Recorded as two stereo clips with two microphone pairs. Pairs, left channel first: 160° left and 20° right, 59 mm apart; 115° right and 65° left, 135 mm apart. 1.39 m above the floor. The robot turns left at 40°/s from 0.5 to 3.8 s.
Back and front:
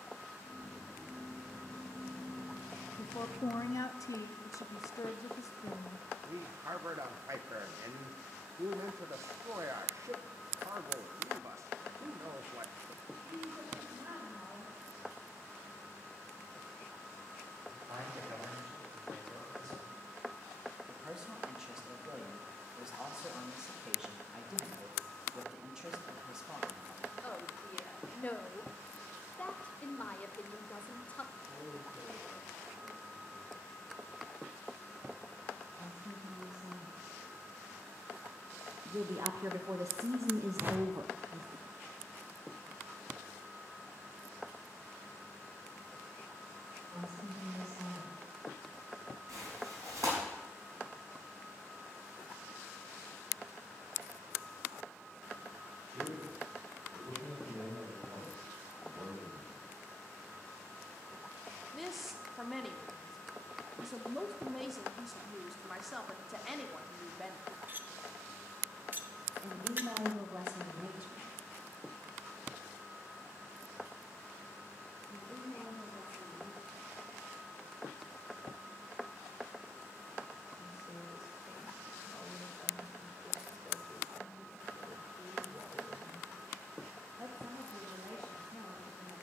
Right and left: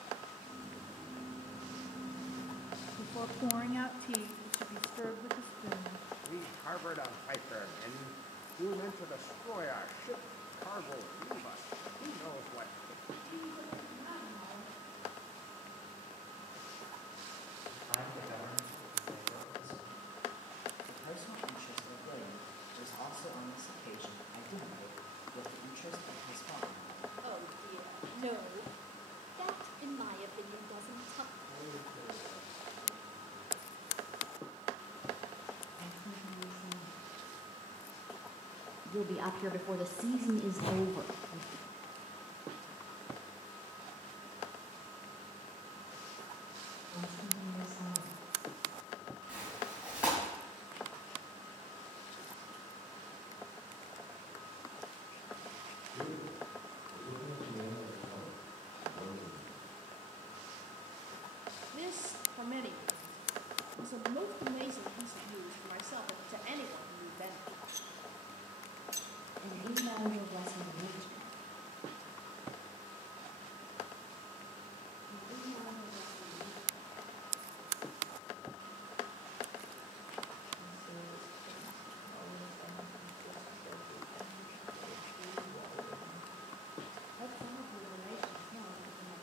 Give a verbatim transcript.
Before pouring out tea, it should be stirred with a spoon. We harbored on Piper, and we meant to destroy our ship cargo and leave us. Who knows what? I, the government, in favor of this. The personal interest of William was also on this occasion identical with the interest of his father. Oh dear, no. That, in my opinion, doesn't touch. You'll be up here before the season is over. This, for many, was the most amazing piece of news for myself and to anyone who knew Bennett. An invaluable lesson of nature.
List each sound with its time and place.
3.0 s a woman speaking: 165° right, 0.6 m; by 6.1 s 165° left, 0.6 m
6.2 s a man speaking: 50° right, 0.7 m
13.2 s a woman speaking: 10° left, 5.5 m
17.7 s a man speaking: 10° right, 5 m
20.9 s a man speaking: 100° right, 1.6 m
27.2 s a woman speaking: 95° left, 0.6 m
31.3 s a man speaking: 15° left, 3 m
35.8 s a woman speaking: 100° right, 1.2 m
38.9 s a woman speaking: 20° right, 0.7 m
40.6 s a whoosh: 75° right, 1.0 m
46.9 s a woman speaking: 15° right, 4.5 m
49.3 s tearing paper: 15° right, 4 m
55.9 s a man speaking: 5° right, 6.5 m
61.7 s a woman speaking: 70° left, 0.6 m
67.7 s cutlery clinking: 10° left, 0.6 m
69.4 s a woman speaking: 25° left, 2 m
75.1 s a woman speaking: 80° right, 3 m
80.6 s a woman speaking: 105° right, 4 m
87.2 s a woman speaking: 5° right, 1.5 m